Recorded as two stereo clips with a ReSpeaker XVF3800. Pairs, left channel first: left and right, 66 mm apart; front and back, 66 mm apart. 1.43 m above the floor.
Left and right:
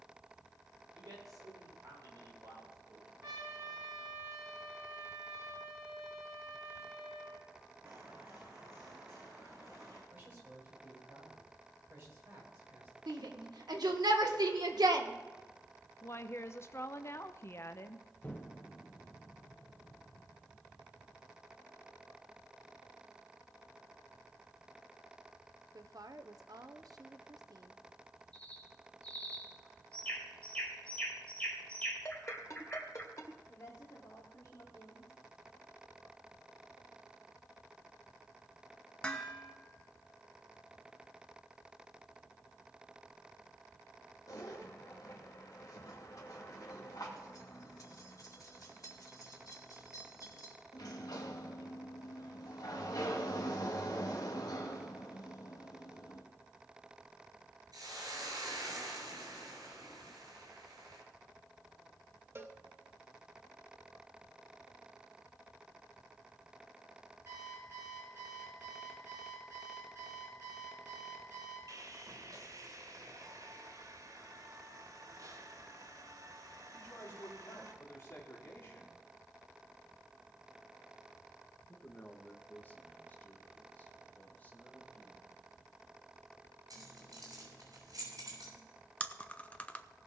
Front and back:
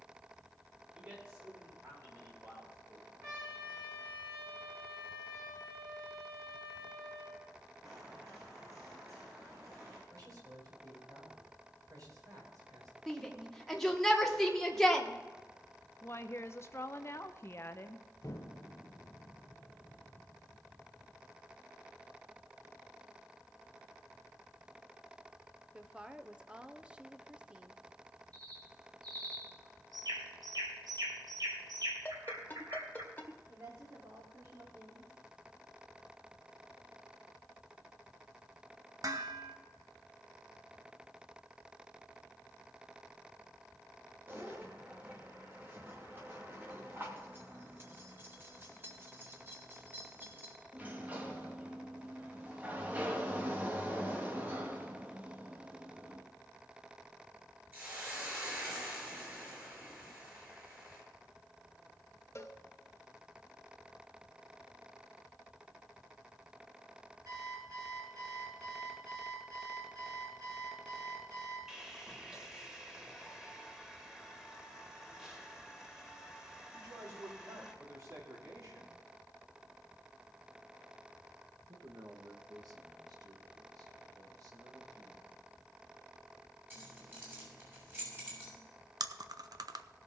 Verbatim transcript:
Precious words repeated proud. Precious facts passed. Leaving, and you'll never see me again! Why, here's a straw now, he added. So far, it was all she had foreseen. Divested of all personal things. Segregation. Pimpernel lit facing and stood fixed, while the sound of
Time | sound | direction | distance
0.9 | a man speaking | 115° right | 6 m
3.2 | a trumpet | 130° right | 7 m
7.8 | footsteps | 145° right | 7 m
10.1 | a man speaking | 145° right | 5.5 m
13.1 | a shout | 85° right | 1.8 m
16.0 | a woman speaking | 45° left | 0.6 m
18.2 | an explosion | 25° left | 1.1 m
25.7 | a woman speaking | 105° right | 0.8 m
28.3 | a bird | 165° left | 4 m
32.0 | a ringtone | 60° left | 1.9 m
33.5 | a woman speaking | 130° left | 3 m
39.0 | dishes clattering | 165° left | 1.3 m
44.3 | a zipper | 125° left | 2.5 m
50.7 | a sliding door | 115° left | 1.7 m
57.7 | a hiss | 115° right | 5.5 m
62.4 | a cowbell | 45° right | 1.0 m
67.2 | an alarm clock | 140° right | 7.5 m
71.7 | sawing | 100° right | 1.9 m
76.7 | a man speaking | 140° left | 3.5 m
81.7 | a man speaking | 155° left | 1.8 m
86.7 | keys jangling | 120° right | 5.5 m
89.0 | chewing | 160° left | 0.7 m